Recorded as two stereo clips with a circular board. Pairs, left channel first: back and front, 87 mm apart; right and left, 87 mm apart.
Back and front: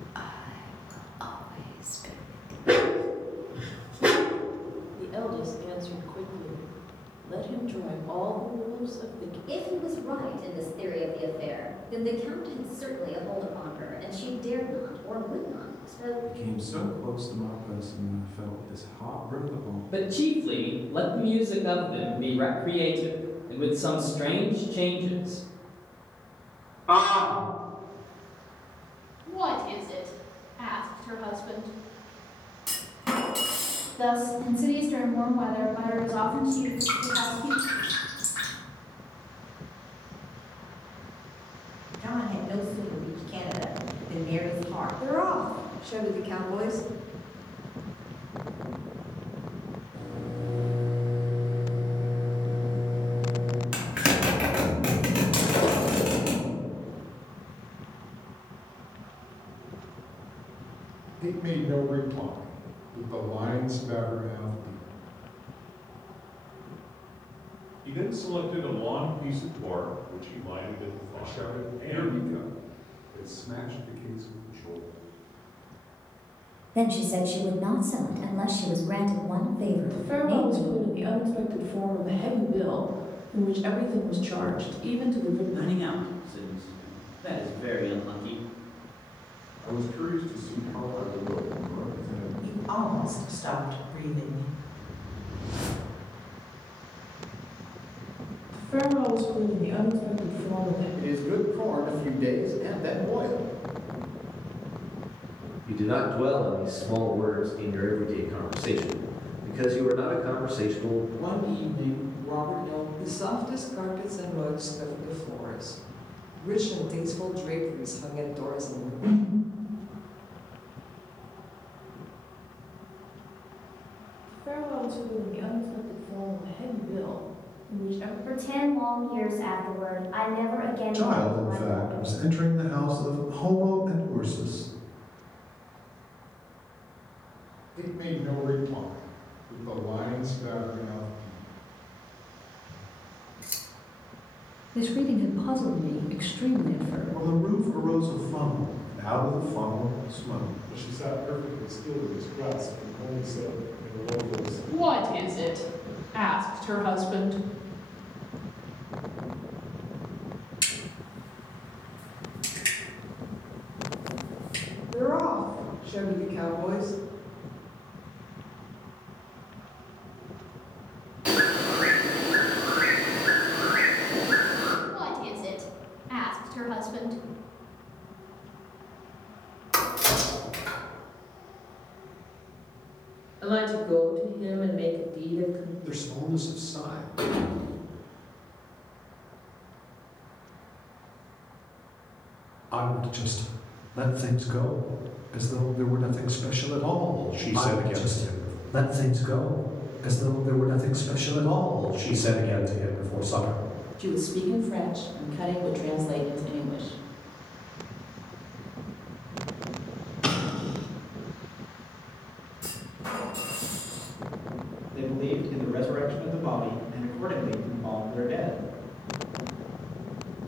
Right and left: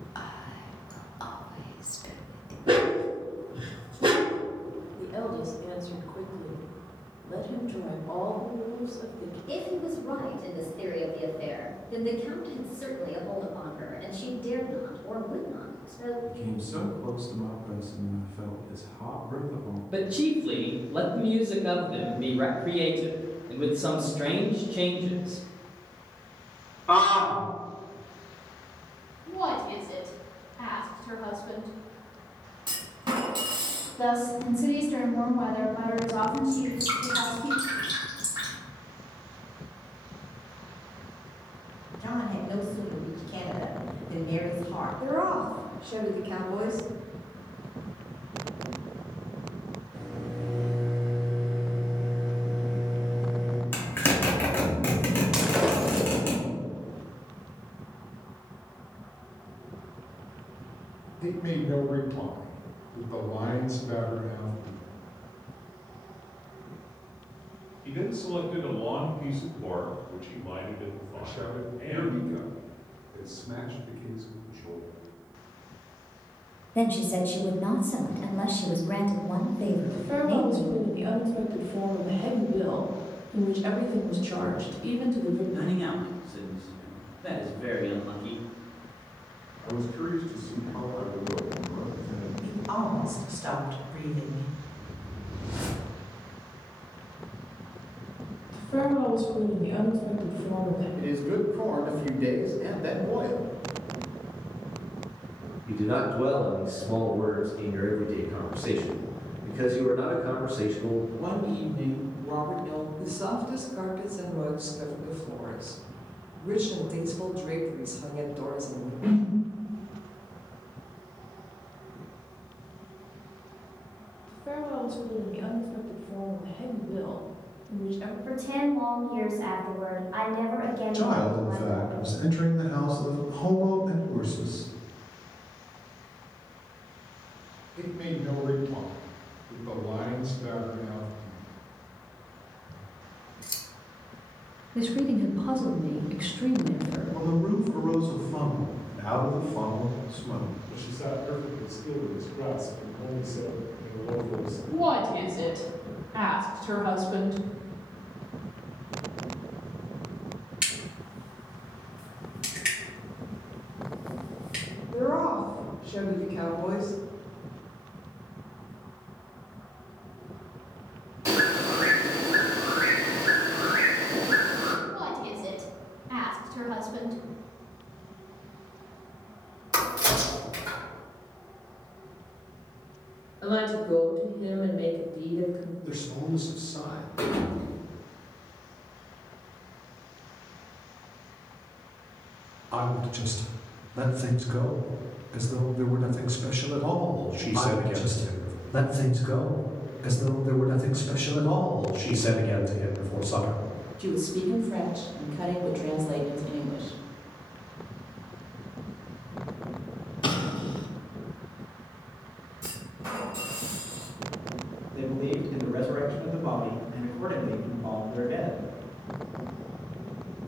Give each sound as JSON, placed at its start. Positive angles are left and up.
{"t": 0.1, "sound": "whispering", "azimuth_deg": -70, "distance_m": 1.1}
{"t": 2.7, "sound": "a dog barking", "azimuth_deg": 75, "distance_m": 0.7}
{"t": 5.0, "sound": "a woman speaking", "azimuth_deg": -110, "distance_m": 0.9}
{"t": 9.5, "sound": "a woman speaking", "azimuth_deg": -75, "distance_m": 1.0}
{"t": 16.3, "sound": "a man speaking", "azimuth_deg": 80, "distance_m": 1.4}
{"t": 19.9, "sound": "a man speaking", "azimuth_deg": 155, "distance_m": 0.7}
{"t": 26.9, "sound": "a scream", "azimuth_deg": -135, "distance_m": 1.0}
{"t": 29.3, "sound": "a woman speaking", "azimuth_deg": -110, "distance_m": 0.8}
{"t": 32.7, "sound": "a clunk", "azimuth_deg": 90, "distance_m": 0.7}
{"t": 34.0, "sound": "a woman speaking", "azimuth_deg": -115, "distance_m": 1.2}
{"t": 36.5, "sound": "dripping", "azimuth_deg": 125, "distance_m": 1.7}
{"t": 42.0, "sound": "a woman speaking", "azimuth_deg": -70, "distance_m": 1.2}
{"t": 45.0, "sound": "a woman speaking", "azimuth_deg": 90, "distance_m": 1.2}
{"t": 49.9, "sound": "a microwave", "azimuth_deg": 180, "distance_m": 1.0}
{"t": 53.7, "sound": "a zipper", "azimuth_deg": -65, "distance_m": 1.1}
{"t": 55.3, "sound": "breaking glass", "azimuth_deg": 175, "distance_m": 0.5}
{"t": 61.2, "sound": "a man speaking", "azimuth_deg": -50, "distance_m": 0.9}
{"t": 67.8, "sound": "a man speaking", "azimuth_deg": -165, "distance_m": 1.8}
{"t": 71.2, "sound": "a man speaking", "azimuth_deg": 125, "distance_m": 1.4}
{"t": 76.8, "sound": "a woman speaking", "azimuth_deg": -40, "distance_m": 0.8}
{"t": 79.9, "sound": "a woman speaking", "azimuth_deg": 70, "distance_m": 1.5}
{"t": 85.5, "sound": "a man speaking", "azimuth_deg": -175, "distance_m": 1.0}
{"t": 89.6, "sound": "a man speaking", "azimuth_deg": -105, "distance_m": 1.6}
{"t": 92.4, "sound": "a woman speaking", "azimuth_deg": 150, "distance_m": 1.2}
{"t": 94.5, "sound": "a whoosh", "azimuth_deg": 70, "distance_m": 1.1}
{"t": 98.5, "sound": "a woman speaking", "azimuth_deg": -100, "distance_m": 1.7}
{"t": 101.0, "sound": "a man speaking", "azimuth_deg": 45, "distance_m": 0.8}
{"t": 105.7, "sound": "a man speaking", "azimuth_deg": 65, "distance_m": 1.2}
{"t": 111.2, "sound": "a woman speaking", "azimuth_deg": 150, "distance_m": 1.7}
{"t": 113.0, "sound": "a woman speaking", "azimuth_deg": 105, "distance_m": 1.0}
{"t": 119.0, "sound": "a whoosh", "azimuth_deg": 30, "distance_m": 0.6}
{"t": 124.3, "sound": "a woman speaking", "azimuth_deg": -140, "distance_m": 0.6}
{"t": 128.2, "sound": "a woman speaking", "azimuth_deg": 120, "distance_m": 1.4}
{"t": 130.9, "sound": "a man speaking", "azimuth_deg": -70, "distance_m": 1.3}
{"t": 137.8, "sound": "a man speaking", "azimuth_deg": 160, "distance_m": 1.3}
{"t": 142.7, "sound": "scissors", "azimuth_deg": -70, "distance_m": 0.6}
{"t": 144.8, "sound": "a woman speaking", "azimuth_deg": 145, "distance_m": 0.6}
{"t": 147.2, "sound": "a man speaking", "azimuth_deg": -145, "distance_m": 1.0}
{"t": 150.7, "sound": "a man speaking", "azimuth_deg": -105, "distance_m": 1.3}
{"t": 154.7, "sound": "a woman speaking", "azimuth_deg": 95, "distance_m": 1.3}
{"t": 160.6, "sound": "a crack", "azimuth_deg": 170, "distance_m": 1.9}
{"t": 164.9, "sound": "a woman speaking", "azimuth_deg": -115, "distance_m": 1.5}
{"t": 171.2, "sound": "a bird", "azimuth_deg": 70, "distance_m": 1.3}
{"t": 174.8, "sound": "a woman speaking", "azimuth_deg": 100, "distance_m": 0.7}
{"t": 179.7, "sound": "a crack", "azimuth_deg": 90, "distance_m": 1.8}
{"t": 183.4, "sound": "a woman speaking", "azimuth_deg": -100, "distance_m": 1.6}
{"t": 185.8, "sound": "a man speaking", "azimuth_deg": -85, "distance_m": 1.4}
{"t": 187.2, "sound": "a thud", "azimuth_deg": -145, "distance_m": 1.0}
{"t": 192.7, "sound": "a man speaking", "azimuth_deg": 125, "distance_m": 0.7}
{"t": 197.5, "sound": "a man speaking", "azimuth_deg": -135, "distance_m": 1.2}
{"t": 204.0, "sound": "a woman speaking", "azimuth_deg": 110, "distance_m": 0.9}
{"t": 210.2, "sound": "an explosion", "azimuth_deg": -100, "distance_m": 0.5}
{"t": 212.6, "sound": "a clunk", "azimuth_deg": 135, "distance_m": 1.9}
{"t": 214.9, "sound": "a man speaking", "azimuth_deg": 105, "distance_m": 1.5}